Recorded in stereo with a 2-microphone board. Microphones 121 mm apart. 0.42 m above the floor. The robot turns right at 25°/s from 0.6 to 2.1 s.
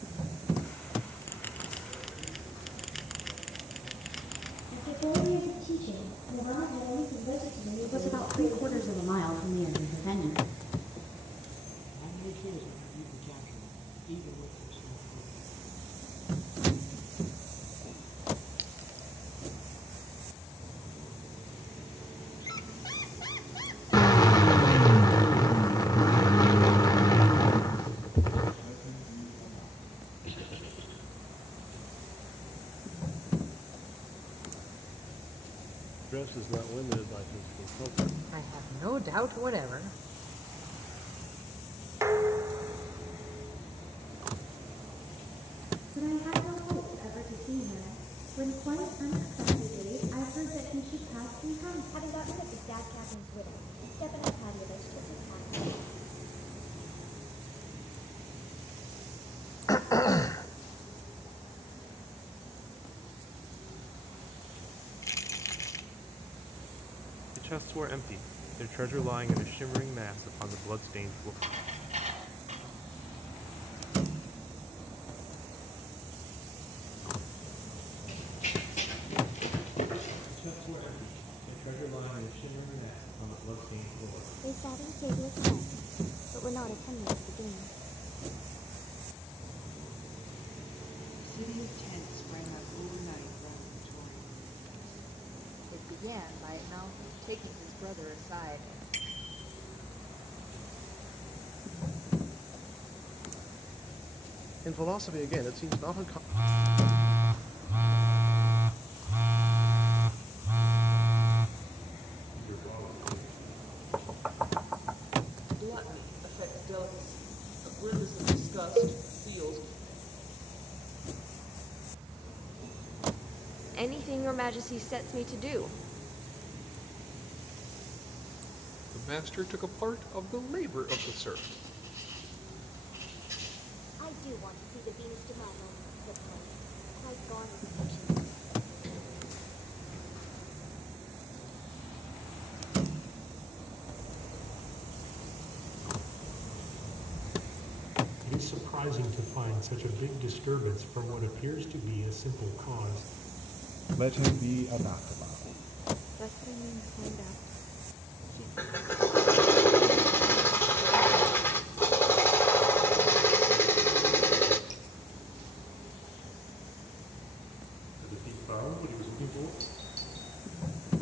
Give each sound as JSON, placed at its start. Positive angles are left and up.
{"t": 1.2, "sound": "a bell", "side_deg": 25, "distance_m": 1.1}
{"t": 4.7, "sound": "a woman speaking", "side_deg": 75, "distance_m": 7.5}
{"t": 7.8, "sound": "a woman speaking", "side_deg": 25, "distance_m": 5.5}
{"t": 11.9, "sound": "a man speaking", "side_deg": 50, "distance_m": 3.5}
{"t": 18.6, "sound": "a clink", "side_deg": -20, "distance_m": 0.7}
{"t": 22.4, "sound": "a squeak", "side_deg": 30, "distance_m": 0.7}
{"t": 23.9, "sound": "a drill", "side_deg": 30, "distance_m": 1.1}
{"t": 28.6, "sound": "a man speaking", "side_deg": 65, "distance_m": 3.5}
{"t": 30.2, "sound": "a cough", "side_deg": 80, "distance_m": 9.0}
{"t": 36.1, "sound": "a man speaking", "side_deg": 15, "distance_m": 0.9}
{"t": 38.3, "sound": "a man speaking", "side_deg": -30, "distance_m": 1.2}
{"t": 42.0, "sound": "dishes clattering", "side_deg": -25, "distance_m": 0.6}
{"t": 46.0, "sound": "a woman speaking", "side_deg": -15, "distance_m": 6.5}
{"t": 51.9, "sound": "a woman speaking", "side_deg": 50, "distance_m": 1.8}
{"t": 55.5, "sound": "an explosion", "side_deg": 20, "distance_m": 3.0}
{"t": 59.7, "sound": "throat clearing", "side_deg": 25, "distance_m": 0.8}
{"t": 65.0, "sound": "keys jangling", "side_deg": 25, "distance_m": 0.6}
{"t": 67.4, "sound": "a man speaking", "side_deg": -15, "distance_m": 0.7}
{"t": 71.4, "sound": "dishes clattering", "side_deg": -75, "distance_m": 3.0}
{"t": 78.1, "sound": "running footsteps", "side_deg": 85, "distance_m": 8.0}
{"t": 80.3, "sound": "a man speaking", "side_deg": 55, "distance_m": 5.0}
{"t": 84.4, "sound": "a woman speaking", "side_deg": 25, "distance_m": 0.9}
{"t": 91.2, "sound": "a woman speaking", "side_deg": 50, "distance_m": 3.5}
{"t": 95.7, "sound": "a woman speaking", "side_deg": -30, "distance_m": 1.3}
{"t": 98.9, "sound": "a bicycle bell", "side_deg": -75, "distance_m": 2.5}
{"t": 104.7, "sound": "a man speaking", "side_deg": 5, "distance_m": 0.9}
{"t": 106.3, "sound": "a phone buzzing", "side_deg": -20, "distance_m": 0.7}
{"t": 112.4, "sound": "a man speaking", "side_deg": 70, "distance_m": 4.5}
{"t": 113.9, "sound": "knocking", "side_deg": -5, "distance_m": 0.8}
{"t": 115.6, "sound": "a woman speaking", "side_deg": -40, "distance_m": 4.0}
{"t": 118.8, "sound": "a cowbell", "side_deg": -60, "distance_m": 0.6}
{"t": 123.7, "sound": "a woman speaking", "side_deg": -5, "distance_m": 0.8}
{"t": 128.9, "sound": "a man speaking", "side_deg": 5, "distance_m": 1.1}
{"t": 130.9, "sound": "writing", "side_deg": -20, "distance_m": 6.5}
{"t": 134.0, "sound": "a woman speaking", "side_deg": 50, "distance_m": 1.8}
{"t": 138.7, "sound": "a sliding door", "side_deg": -5, "distance_m": 4.5}
{"t": 143.8, "sound": "a bird", "side_deg": 70, "distance_m": 10.0}
{"t": 148.2, "sound": "a man speaking", "side_deg": -65, "distance_m": 3.5}
{"t": 154.0, "sound": "a man speaking", "side_deg": -55, "distance_m": 1.6}
{"t": 156.2, "sound": "a woman speaking", "side_deg": 20, "distance_m": 1.2}
{"t": 158.6, "sound": "a drill", "side_deg": 20, "distance_m": 1.1}
{"t": 164.7, "sound": "dripping", "side_deg": 70, "distance_m": 4.5}
{"t": 168.0, "sound": "a man speaking", "side_deg": 70, "distance_m": 5.0}
{"t": 169.6, "sound": "a doorbell", "side_deg": 55, "distance_m": 4.0}